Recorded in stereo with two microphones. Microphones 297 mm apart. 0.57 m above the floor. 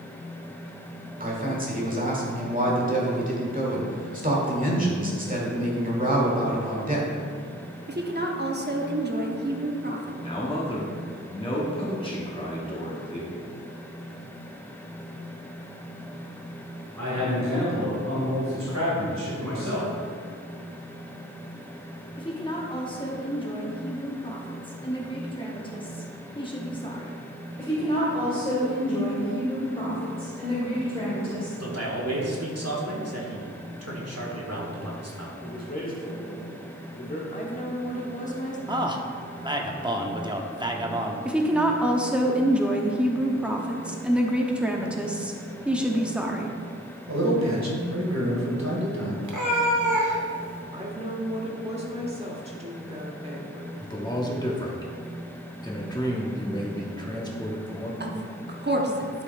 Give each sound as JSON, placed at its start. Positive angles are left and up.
{"t": 1.2, "sound": "a man speaking", "side_deg": -30, "distance_m": 1.7}
{"t": 7.9, "sound": "a woman speaking", "side_deg": -35, "distance_m": 0.8}
{"t": 10.2, "sound": "a man speaking", "side_deg": 15, "distance_m": 1.2}
{"t": 17.0, "sound": "a man speaking", "side_deg": -65, "distance_m": 2.5}
{"t": 22.2, "sound": "a woman speaking", "side_deg": 15, "distance_m": 0.9}
{"t": 27.6, "sound": "a woman speaking", "side_deg": 15, "distance_m": 2.0}
{"t": 31.6, "sound": "a man speaking", "side_deg": -55, "distance_m": 1.6}
{"t": 35.4, "sound": "a man speaking", "side_deg": 30, "distance_m": 1.7}
{"t": 37.3, "sound": "a woman speaking", "side_deg": 25, "distance_m": 1.2}
{"t": 38.7, "sound": "a man speaking", "side_deg": -15, "distance_m": 0.7}
{"t": 41.2, "sound": "a woman speaking", "side_deg": -5, "distance_m": 0.7}
{"t": 47.1, "sound": "a man speaking", "side_deg": -65, "distance_m": 2.0}
{"t": 49.2, "sound": "a cat meowing", "side_deg": -85, "distance_m": 1.2}
{"t": 50.7, "sound": "a woman speaking", "side_deg": -20, "distance_m": 1.3}
{"t": 53.8, "sound": "a man speaking", "side_deg": 15, "distance_m": 1.1}
{"t": 58.0, "sound": "a woman speaking", "side_deg": -35, "distance_m": 0.8}